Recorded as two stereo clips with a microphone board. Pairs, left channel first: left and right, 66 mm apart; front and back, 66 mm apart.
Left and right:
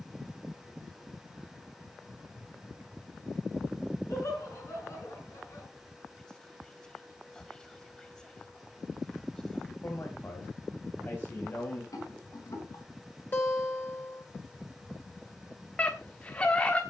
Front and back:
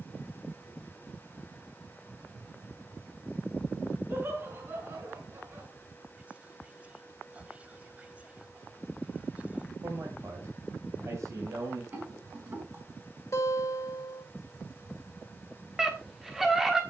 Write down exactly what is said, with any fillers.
For my part, I see no need.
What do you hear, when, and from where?
4.1 s laughter: 130° left, 6 m
6.2 s whispering: 150° left, 0.7 m
9.8 s a man speaking: 145° left, 2.5 m
11.9 s a rattle: 125° left, 4.5 m
13.3 s a guitar: 35° left, 3 m
15.8 s a scream: 110° left, 1.4 m